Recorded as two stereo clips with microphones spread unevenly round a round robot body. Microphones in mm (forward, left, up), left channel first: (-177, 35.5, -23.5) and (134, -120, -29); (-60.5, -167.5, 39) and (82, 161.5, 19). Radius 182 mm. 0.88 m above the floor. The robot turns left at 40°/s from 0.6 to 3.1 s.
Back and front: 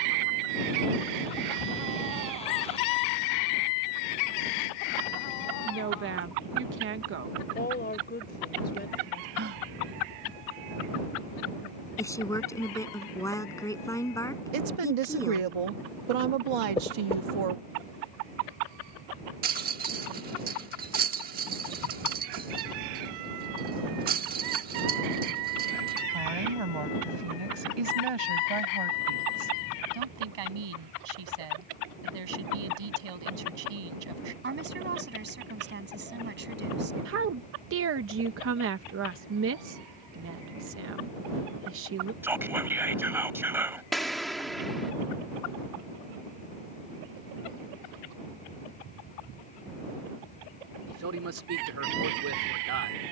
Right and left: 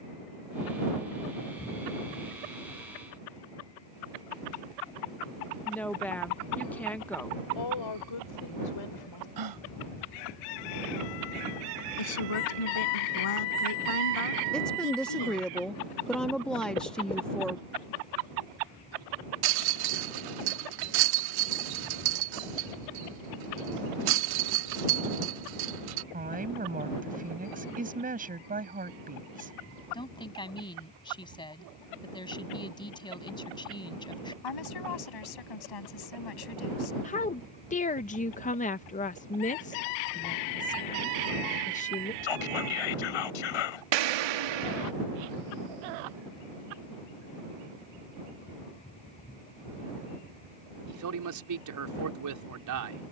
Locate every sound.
5.7 s a woman speaking: 25° right
7.5 s a woman speaking: 145° right
9.4 s a gasp: 35° left
12.0 s a woman speaking: 125° right
14.5 s a woman speaking: 25° right
16.8 s a dropped coin: 160° right
19.4 s a rattle: 40° left
26.1 s a woman speaking: straight ahead
29.9 s a woman speaking: 35° right
34.4 s a woman speaking: 85° right
37.0 s a woman speaking: 50° right
42.2 s whispering: 110° right
43.9 s an explosion: 65° left
50.9 s a man speaking: 25° left